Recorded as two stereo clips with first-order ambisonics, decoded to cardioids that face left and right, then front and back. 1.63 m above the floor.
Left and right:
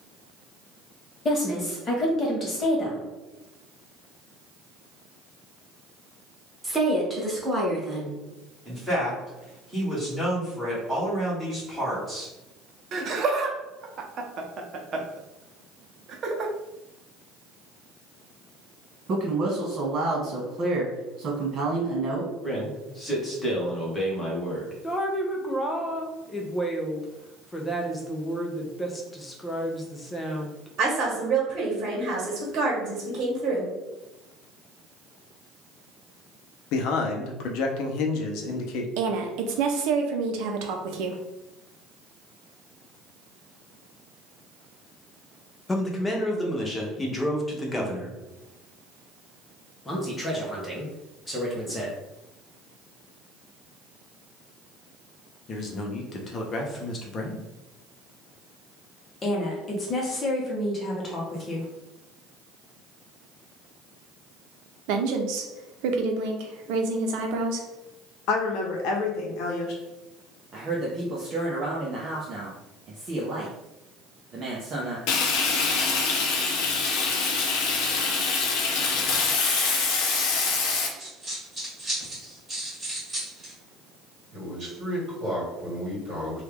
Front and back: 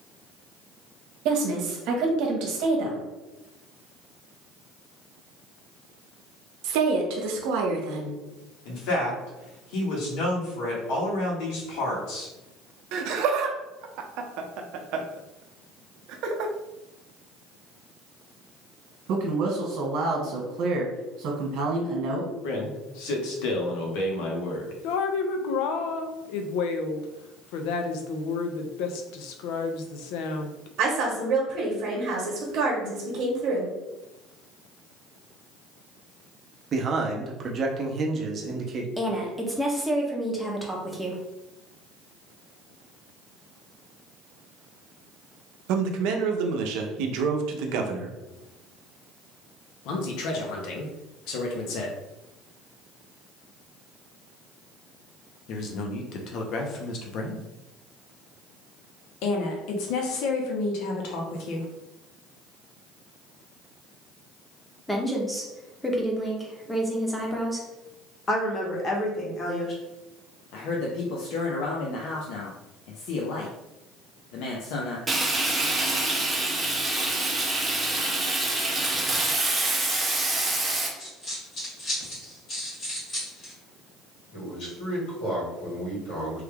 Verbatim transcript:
Yes, miss. I couldn't get him to stay, though. Say it to the squire, then. In fact, he was known for it all around these parts. Who can whistle so loud, so clear, so compelling a note? Wren, sit still and obey my word. Darby McGraw, it wailed, for that is the word that best describes the sound. I saw some real pretty frame houses with gardens as we came through. Behind, projecting hinges indicate... Anna, it's necessary for me to have a talk with you. From the commander of the militia, he drove to the governor. Mumsy treasure hunting, Sir Richmond said. There is no need to telegraph for Mister Brand. Anna, it's necessary for me to have a talk with you. Vengeance, repeated Link, raising his eyebrows. I remember everything, Alyosha. I heard the people stirring around in the house now, and see a light. The man's son up. It was three o'clock when we dogs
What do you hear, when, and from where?
1.2 s a woman speaking: 155° left, 1.0 m
6.6 s a woman speaking: 170° right, 0.7 m
8.7 s a man speaking: straight ahead, 1.6 m
12.9 s laughter: 150° right, 0.6 m
19.1 s a man speaking: 145° right, 1.3 m
22.4 s a man speaking: 10° left, 1.0 m
24.8 s a woman speaking: 15° left, 0.5 m
30.8 s a woman speaking: 135° right, 1.0 m
36.7 s a man speaking: 120° left, 0.6 m
39.0 s a woman speaking: 90° right, 0.6 m
45.7 s a man speaking: 165° left, 0.6 m
49.9 s a man speaking: 15° left, 0.6 m
55.5 s a man speaking: 35° left, 0.6 m
59.2 s a woman speaking: 25° left, 0.8 m
64.9 s a woman speaking: 85° right, 0.7 m
68.3 s a woman speaking: 65° left, 0.8 m
70.5 s a man speaking: 25° right, 0.6 m
75.1 s frying: 100° left, 0.6 m
81.0 s a dropped coin: 25° right, 1.5 m
84.3 s a man speaking: 35° right, 1.8 m